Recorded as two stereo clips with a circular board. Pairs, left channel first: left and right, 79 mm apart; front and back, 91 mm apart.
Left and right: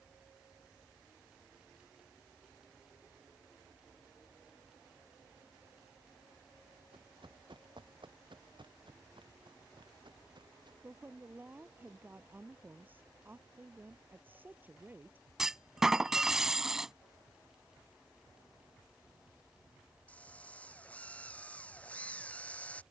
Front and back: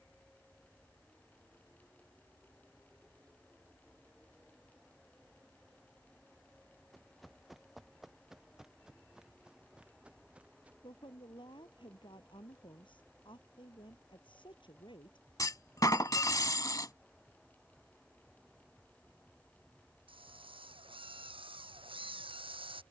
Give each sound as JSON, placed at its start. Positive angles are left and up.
{"t": 6.9, "sound": "running footsteps", "azimuth_deg": -90}
{"t": 10.8, "sound": "a woman speaking", "azimuth_deg": -25}
{"t": 15.4, "sound": "a clunk", "azimuth_deg": -10}
{"t": 20.1, "sound": "a drill", "azimuth_deg": 165}